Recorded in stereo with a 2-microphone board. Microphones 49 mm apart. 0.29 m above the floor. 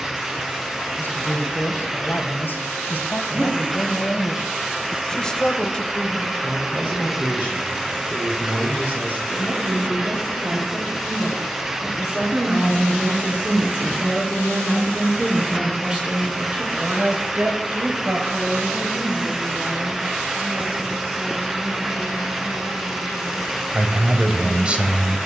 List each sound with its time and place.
1.0 s a man speaking: 45° left (ahead or behind), 1.8 m
3.3 s breathing: 60° right (ahead or behind), 5 m
5.1 s a woman speaking: 20° left (ahead or behind), 1.3 m
6.4 s a man speaking: 35° right (ahead or behind), 5 m
9.3 s a woman speaking: 65° right (ahead or behind), 6 m
11.8 s a woman speaking: 20° right (ahead or behind), 3.5 m
16.7 s a woman speaking: 35° right (ahead or behind), 1.7 m
18.3 s a woman speaking: 30° right (ahead or behind), 7 m
23.7 s a man speaking: 25° right (ahead or behind), 1.4 m